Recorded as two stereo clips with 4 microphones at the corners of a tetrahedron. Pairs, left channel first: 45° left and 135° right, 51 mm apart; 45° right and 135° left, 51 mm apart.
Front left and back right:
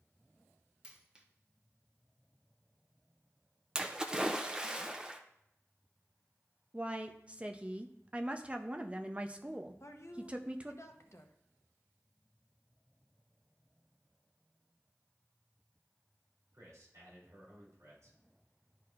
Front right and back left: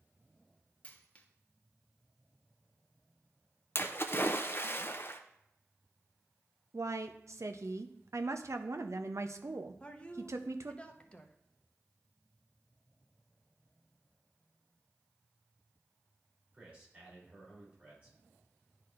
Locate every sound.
0.8 s a dropped coin: 80° right, 0.9 m
3.8 s a splash: 65° right, 0.6 m
6.7 s a woman speaking: 155° left, 0.6 m
9.8 s a woman speaking: 25° left, 0.7 m
16.5 s a man speaking: 165° right, 3 m